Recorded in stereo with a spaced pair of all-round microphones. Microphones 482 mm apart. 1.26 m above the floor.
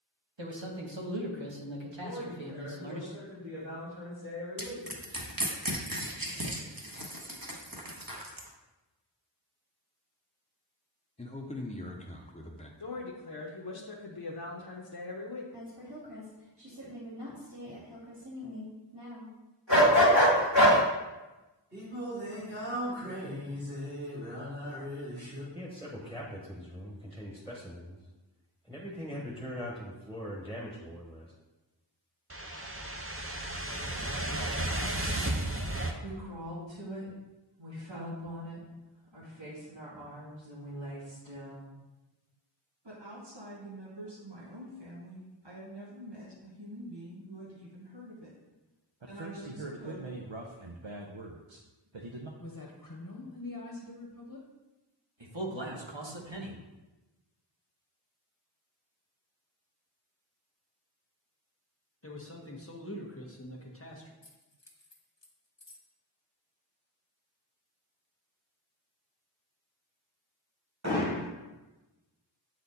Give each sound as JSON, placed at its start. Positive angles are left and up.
{"t": 0.4, "sound": "a man speaking", "side_deg": -75, "distance_m": 1.3}
{"t": 2.0, "sound": "a woman speaking", "side_deg": -60, "distance_m": 3.5}
{"t": 4.6, "sound": "crushing", "side_deg": -50, "distance_m": 1.2}
{"t": 11.2, "sound": "a man speaking", "side_deg": 15, "distance_m": 0.6}
{"t": 12.8, "sound": "a woman speaking", "side_deg": 55, "distance_m": 0.8}
{"t": 15.5, "sound": "a woman speaking", "side_deg": -65, "distance_m": 2.5}
{"t": 19.7, "sound": "a dog barking", "side_deg": -35, "distance_m": 2.0}
{"t": 21.7, "sound": "singing", "side_deg": -20, "distance_m": 3.0}
{"t": 25.6, "sound": "a man speaking", "side_deg": -5, "distance_m": 1.1}
{"t": 32.3, "sound": "a whoosh", "side_deg": -30, "distance_m": 0.6}
{"t": 36.0, "sound": "a woman speaking", "side_deg": -80, "distance_m": 2.5}
{"t": 42.9, "sound": "a woman speaking", "side_deg": -65, "distance_m": 1.2}
{"t": 49.0, "sound": "a man speaking", "side_deg": -80, "distance_m": 0.7}
{"t": 52.4, "sound": "a woman speaking", "side_deg": 45, "distance_m": 1.0}
{"t": 55.2, "sound": "a man speaking", "side_deg": -70, "distance_m": 1.1}
{"t": 62.0, "sound": "a man speaking", "side_deg": 30, "distance_m": 1.1}
{"t": 64.2, "sound": "keys jangling", "side_deg": 70, "distance_m": 1.0}
{"t": 70.8, "sound": "hammering", "side_deg": -40, "distance_m": 2.0}